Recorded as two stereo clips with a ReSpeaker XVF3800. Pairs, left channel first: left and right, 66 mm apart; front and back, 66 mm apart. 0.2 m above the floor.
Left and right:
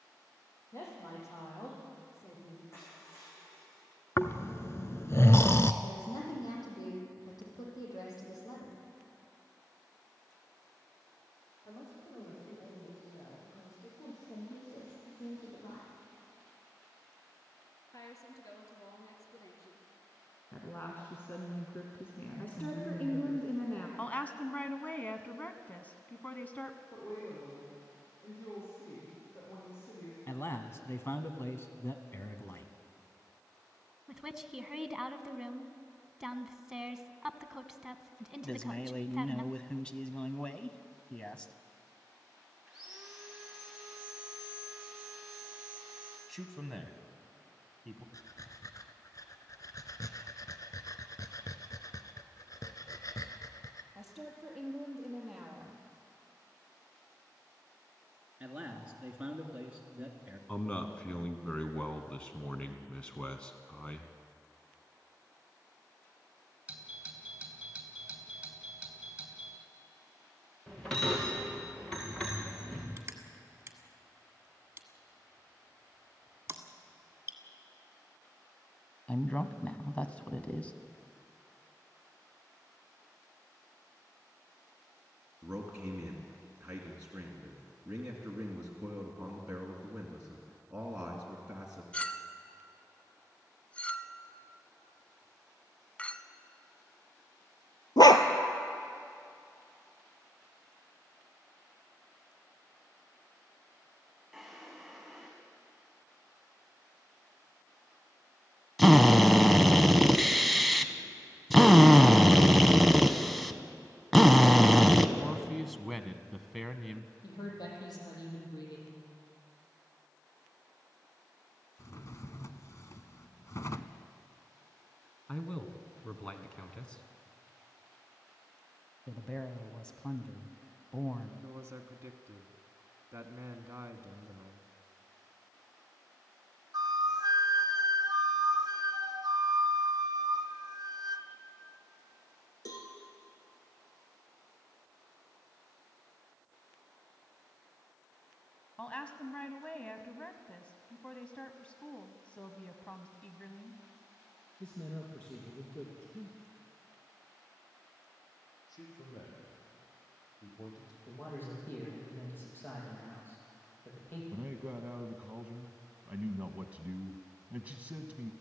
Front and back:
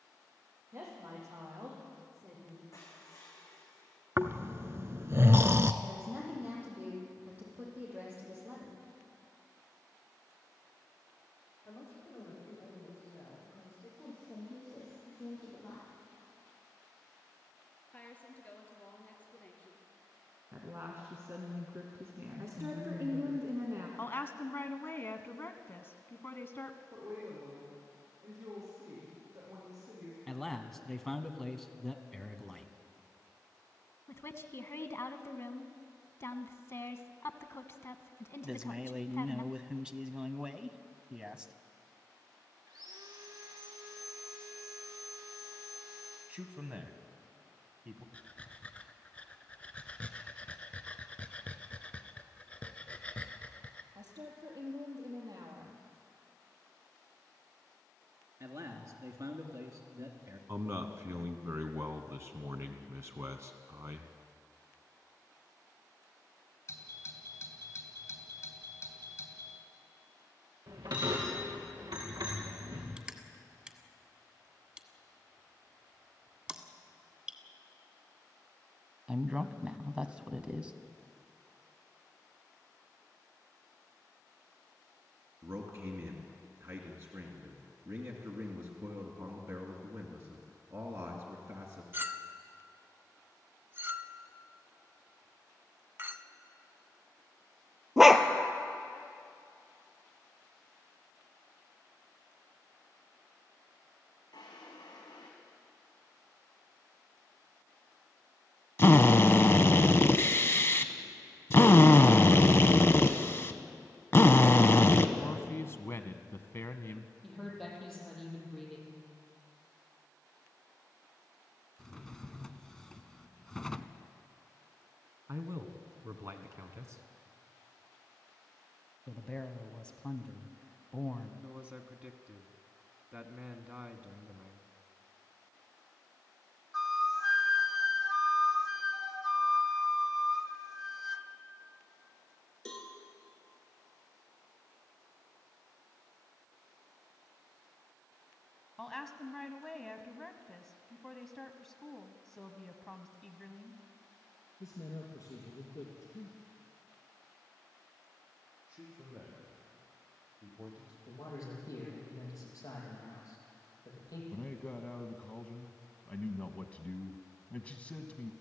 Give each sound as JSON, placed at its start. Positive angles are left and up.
{"t": 0.7, "sound": "a woman speaking", "azimuth_deg": 135, "distance_m": 8.0}
{"t": 2.7, "sound": "crushing", "azimuth_deg": 40, "distance_m": 8.5}
{"t": 4.2, "sound": "snoring", "azimuth_deg": 135, "distance_m": 0.9}
{"t": 5.8, "sound": "a woman speaking", "azimuth_deg": 115, "distance_m": 7.0}
{"t": 11.6, "sound": "a woman speaking", "azimuth_deg": 50, "distance_m": 10.0}
{"t": 14.0, "sound": "a woman speaking", "azimuth_deg": 75, "distance_m": 7.5}
{"t": 17.9, "sound": "a woman speaking", "azimuth_deg": 65, "distance_m": 3.5}
{"t": 20.5, "sound": "a woman speaking", "azimuth_deg": 140, "distance_m": 2.0}
{"t": 22.4, "sound": "a woman speaking", "azimuth_deg": 150, "distance_m": 2.0}
{"t": 24.0, "sound": "a woman speaking", "azimuth_deg": 35, "distance_m": 1.5}
{"t": 26.9, "sound": "a woman speaking", "azimuth_deg": 145, "distance_m": 8.5}
{"t": 30.3, "sound": "a man speaking", "azimuth_deg": 80, "distance_m": 1.6}
{"t": 34.1, "sound": "a woman speaking", "azimuth_deg": -10, "distance_m": 1.3}
{"t": 38.4, "sound": "a man speaking", "azimuth_deg": 130, "distance_m": 1.0}
{"t": 42.7, "sound": "sawing", "azimuth_deg": -170, "distance_m": 5.5}
{"t": 46.3, "sound": "a man speaking", "azimuth_deg": 175, "distance_m": 1.6}
{"t": 48.1, "sound": "breathing", "azimuth_deg": 65, "distance_m": 1.3}
{"t": 54.0, "sound": "a woman speaking", "azimuth_deg": -175, "distance_m": 4.5}
{"t": 58.4, "sound": "a man speaking", "azimuth_deg": -160, "distance_m": 3.0}
{"t": 60.5, "sound": "a man speaking", "azimuth_deg": 160, "distance_m": 1.4}
{"t": 66.7, "sound": "a doorbell", "azimuth_deg": -20, "distance_m": 3.0}
{"t": 70.7, "sound": "a bell", "azimuth_deg": 170, "distance_m": 5.0}
{"t": 73.0, "sound": "crushing", "azimuth_deg": -115, "distance_m": 1.8}
{"t": 79.1, "sound": "a woman speaking", "azimuth_deg": 130, "distance_m": 1.1}
{"t": 85.4, "sound": "a man speaking", "azimuth_deg": -160, "distance_m": 2.5}
{"t": 91.9, "sound": "a clink", "azimuth_deg": 150, "distance_m": 0.9}
{"t": 98.0, "sound": "a dog barking", "azimuth_deg": 95, "distance_m": 1.4}
{"t": 104.3, "sound": "a drawer", "azimuth_deg": 0, "distance_m": 5.0}
{"t": 108.8, "sound": "a drill", "azimuth_deg": 0, "distance_m": 1.1}
{"t": 115.2, "sound": "a man speaking", "azimuth_deg": 0, "distance_m": 1.3}
{"t": 117.2, "sound": "a woman speaking", "azimuth_deg": 85, "distance_m": 6.5}
{"t": 121.8, "sound": "a drawer", "azimuth_deg": 75, "distance_m": 0.8}
{"t": 125.3, "sound": "a man speaking", "azimuth_deg": 160, "distance_m": 2.0}
{"t": 129.1, "sound": "a man speaking", "azimuth_deg": 45, "distance_m": 1.2}
{"t": 131.4, "sound": "a man speaking", "azimuth_deg": -120, "distance_m": 1.4}
{"t": 136.7, "sound": "a flute", "azimuth_deg": -95, "distance_m": 1.4}
{"t": 142.7, "sound": "a cowbell", "azimuth_deg": 80, "distance_m": 3.5}
{"t": 148.8, "sound": "a woman speaking", "azimuth_deg": 75, "distance_m": 1.3}
{"t": 154.6, "sound": "a man speaking", "azimuth_deg": 15, "distance_m": 3.0}
{"t": 158.7, "sound": "a man speaking", "azimuth_deg": 105, "distance_m": 6.5}
{"t": 161.1, "sound": "a man speaking", "azimuth_deg": 30, "distance_m": 8.0}
{"t": 164.3, "sound": "a man speaking", "azimuth_deg": -50, "distance_m": 1.2}